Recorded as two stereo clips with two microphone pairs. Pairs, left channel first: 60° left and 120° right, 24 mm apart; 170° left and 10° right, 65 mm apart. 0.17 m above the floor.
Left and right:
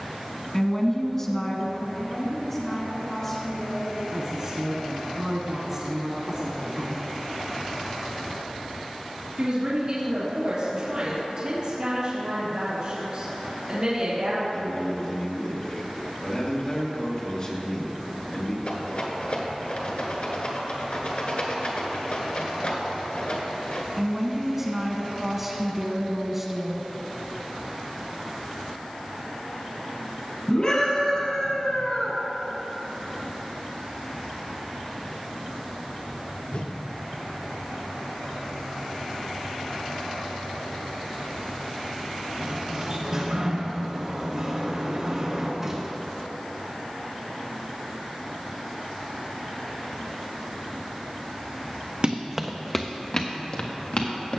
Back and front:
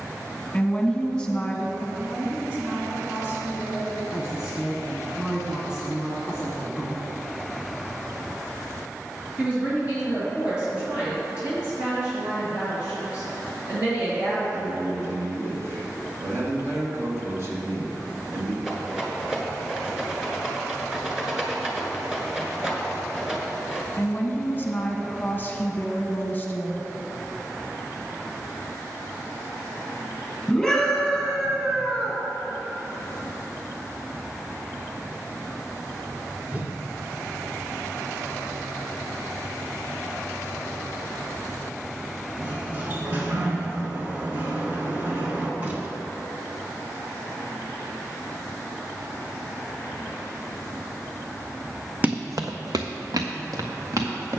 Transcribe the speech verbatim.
And when he was nigh the cross, as he stood and broadcast more pleasantly, he was bringing in the horse in triumph ten Spanish mounted battleships, and many a galley. I have the terracotta on Chimney, and we And when he was nigh the cross, he very low stood.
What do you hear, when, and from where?
0.5 s a woman speaking: 105° left, 1.4 m
1.9 s a woman speaking: straight ahead, 2 m
4.1 s a woman speaking: 75° right, 1.4 m
9.4 s a woman speaking: 75° right, 2.5 m
14.5 s a man speaking: 15° left, 2.0 m
18.6 s a rattle: 65° left, 1.5 m
24.0 s a woman speaking: 170° left, 1.1 m
30.5 s a scream: 90° left, 1.4 m
36.5 s a whoosh: 50° left, 1.1 m
42.4 s a sliding door: 60° right, 1.9 m
45.6 s a crack: 55° right, 1.6 m
52.0 s running footsteps: 75° right, 0.7 m; by 54.4 s 25° left, 2.5 m